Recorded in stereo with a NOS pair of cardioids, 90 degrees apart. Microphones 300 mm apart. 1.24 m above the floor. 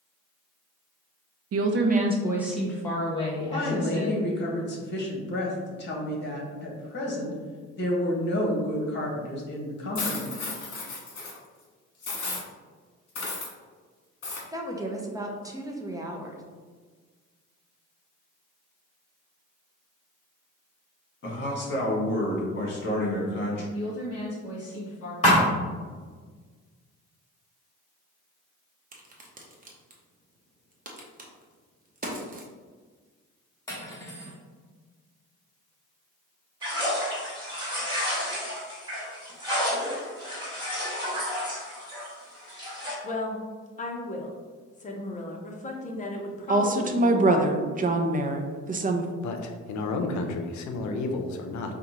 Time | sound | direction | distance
1.5 | a woman speaking | 55° right | 0.6 m
3.5 | a woman speaking | 35° left | 1.5 m
9.9 | cutlery clinking | 50° left | 1.4 m
14.5 | a woman speaking | 10° right | 0.7 m
21.2 | a man speaking | 35° left | 1.9 m
23.7 | a woman speaking | 40° left | 2.0 m
25.2 | a thud | 25° left | 2.0 m
28.9 | a crack | 30° right | 0.9 m
33.7 | cutlery clinking | 10° left | 1.5 m
36.6 | a splash | 15° right | 1.7 m
43.0 | a woman speaking | 25° left | 0.9 m
46.5 | a woman speaking | 30° right | 0.6 m
49.2 | a man speaking | 70° left | 0.7 m